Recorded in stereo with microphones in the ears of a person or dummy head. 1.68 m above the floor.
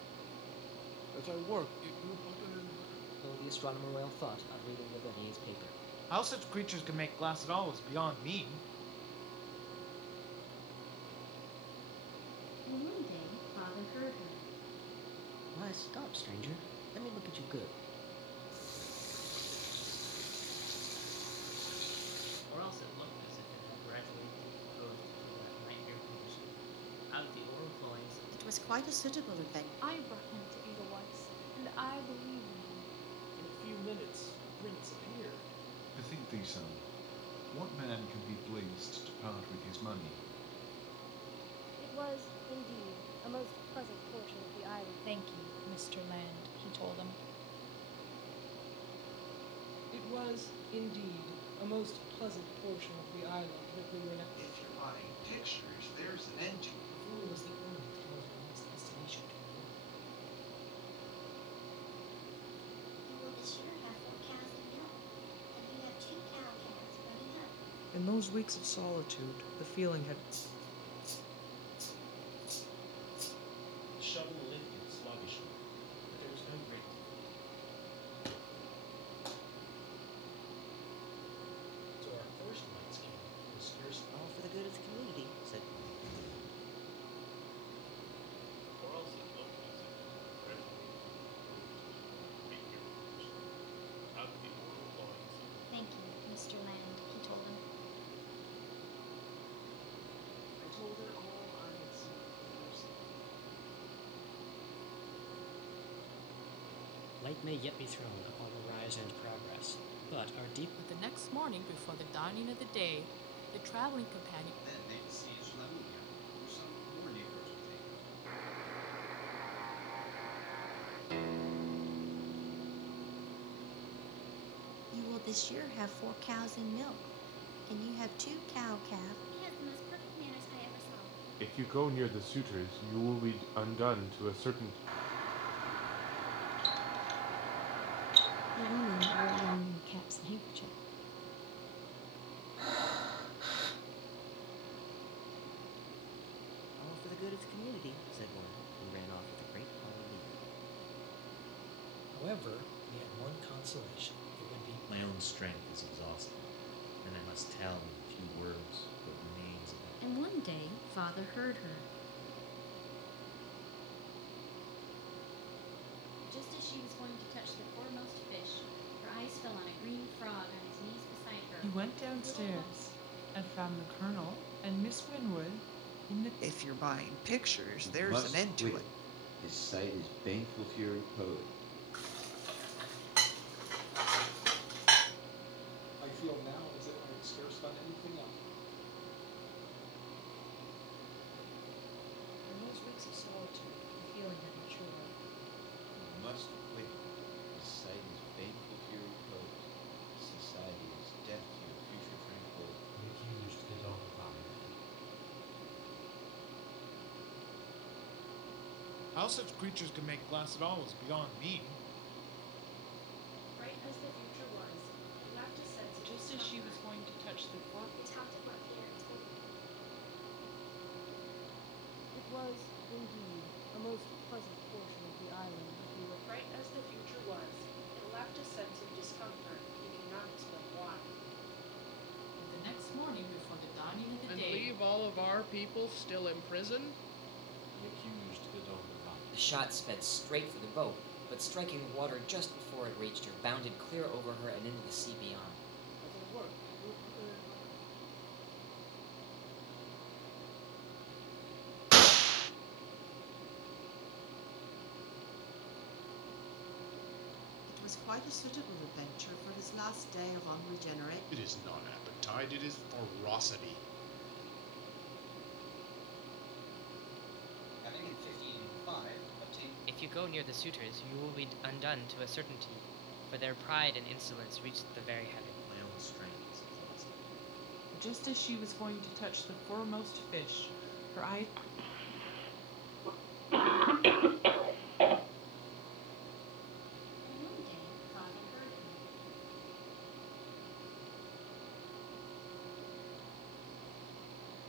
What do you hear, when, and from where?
1.1 s a man speaking: 15° left (ahead or behind), 0.7 m; by 3.1 s 75° right (ahead or behind), 1.9 m
3.2 s a man speaking: 25° left (ahead or behind), 1.1 m
6.1 s a man speaking: centre (ahead or behind), 1.2 m
12.7 s a woman speaking: 60° left (ahead or behind), 1.3 m
15.5 s a man speaking: 5° right (ahead or behind), 1.2 m
18.5 s a running tap: 20° left (ahead or behind), 0.7 m
22.5 s a man speaking: 75° left (ahead or behind), 1.6 m
28.3 s a woman speaking: 70° right (ahead or behind), 1.3 m
29.8 s a woman speaking: 15° right (ahead or behind), 1.5 m
33.4 s a woman speaking: 10° left (ahead or behind), 1.8 m
35.9 s a man speaking: centre (ahead or behind), 1.6 m
41.8 s a woman speaking: 5° right (ahead or behind), 0.5 m
45.0 s a woman speaking: 45° right (ahead or behind), 1.2 m
49.9 s a woman speaking: 40° right (ahead or behind), 2 m
54.4 s a woman speaking: 25° left (ahead or behind), 6.5 m
56.9 s a man speaking: 5° left (ahead or behind), 4.5 m
63.0 s a woman speaking: 30° left (ahead or behind), 6.5 m
67.9 s a woman speaking: 45° left (ahead or behind), 0.6 m
70.3 s a dropped coin: 45° left (ahead or behind), 4.5 m
74.0 s a man speaking: 30° left (ahead or behind), 3.5 m
78.2 s an explosion: 15° left (ahead or behind), 3.5 m
82.0 s a man speaking: 30° left (ahead or behind), 6.5 m
84.1 s a man speaking: 35° right (ahead or behind), 0.9 m
85.7 s a cupboard door: 50° left (ahead or behind), 3 m
88.8 s a man speaking: 40° right (ahead or behind), 4 m
95.7 s a woman speaking: 70° left (ahead or behind), 1.1 m
100.6 s a woman speaking: 15° left (ahead or behind), 4 m
107.2 s a man speaking: 45° left (ahead or behind), 0.9 m
110.8 s a woman speaking: 65° right (ahead or behind), 0.7 m
114.6 s a man speaking: 75° left (ahead or behind), 4 m
118.3 s a buzzer: 5° right (ahead or behind), 0.6 m
121.1 s a guitar: 50° right (ahead or behind), 0.5 m
124.9 s a woman speaking: 60° right (ahead or behind), 1.0 m
129.3 s a woman speaking: 55° right (ahead or behind), 2 m
131.4 s a man speaking: 20° right (ahead or behind), 0.7 m
134.9 s a doorbell: 30° right (ahead or behind), 1.6 m
138.6 s a woman speaking: 30° left (ahead or behind), 0.8 m
142.6 s breathing: 25° right (ahead or behind), 1.5 m
146.8 s a man speaking: 35° left (ahead or behind), 0.5 m
152.2 s a man speaking: 35° right (ahead or behind), 1.5 m
154.9 s a man speaking: 50° left (ahead or behind), 1.7 m
160.0 s a woman speaking: 70° left (ahead or behind), 0.8 m
166.2 s a woman speaking: 15° left (ahead or behind), 3 m
171.6 s a woman speaking: 5° right (ahead or behind), 1.3 m
176.4 s a woman speaking: 60° right (ahead or behind), 0.6 m
177.8 s a man speaking: 30° right (ahead or behind), 1.6 m
181.9 s dishes clattering: 10° right (ahead or behind), 0.8 m
186.0 s a man speaking: 35° left (ahead or behind), 3.5 m
192.5 s a woman speaking: 50° left (ahead or behind), 2 m
196.0 s a man speaking: 25° right (ahead or behind), 2 m
202.9 s a man speaking: 30° left (ahead or behind), 6.5 m
209.2 s a man speaking: 55° right (ahead or behind), 1.2 m
213.6 s a woman speaking: 55° left (ahead or behind), 4.5 m
216.0 s a woman speaking: 10° right (ahead or behind), 1.6 m
218.0 s a woman speaking: 75° left (ahead or behind), 6 m
222.1 s a woman speaking: 20° left (ahead or behind), 0.7 m
226.3 s a woman speaking: 10° right (ahead or behind), 4 m
232.4 s a woman speaking: 70° left (ahead or behind), 2.5 m
234.3 s a woman speaking: 50° left (ahead or behind), 0.7 m
237.8 s a man speaking: 40° right (ahead or behind), 2 m
239.3 s a man speaking: 25° right (ahead or behind), 1.9 m
246.0 s a man speaking: centre (ahead or behind), 3 m
251.9 s a gunshot: 80° right, 0.8 m
257.7 s a woman speaking: 85° left, 1.5 m
261.3 s a man speaking: 75° right (ahead or behind), 1.7 m
267.8 s a man speaking: 30° left (ahead or behind), 6.5 m
269.9 s a man speaking: 60° right (ahead or behind), 0.7 m
275.7 s a man speaking: 85° left, 2 m
277.9 s a woman speaking: 15° left (ahead or behind), 1.0 m
281.6 s a cough: 40° right (ahead or behind), 1.9 m
287.2 s a woman speaking: 25° left (ahead or behind), 6 m